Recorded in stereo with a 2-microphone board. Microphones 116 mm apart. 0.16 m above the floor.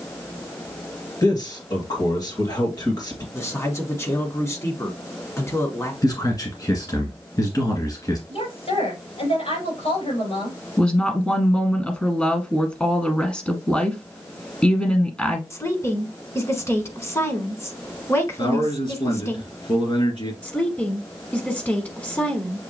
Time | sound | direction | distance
1.2 | a man speaking | 35° left (ahead or behind) | 2 m
3.3 | a man speaking | 25° left (ahead or behind) | 1.3 m
6.0 | a man speaking | 35° left (ahead or behind) | 1.7 m
8.3 | a woman speaking | 65° left (ahead or behind) | 4 m
10.8 | a woman speaking | 10° left (ahead or behind) | 1.3 m
15.5 | a woman speaking | 25° left (ahead or behind) | 1.1 m
18.4 | a man speaking | 45° left (ahead or behind) | 2.5 m
20.4 | a woman speaking | 15° left (ahead or behind) | 1.1 m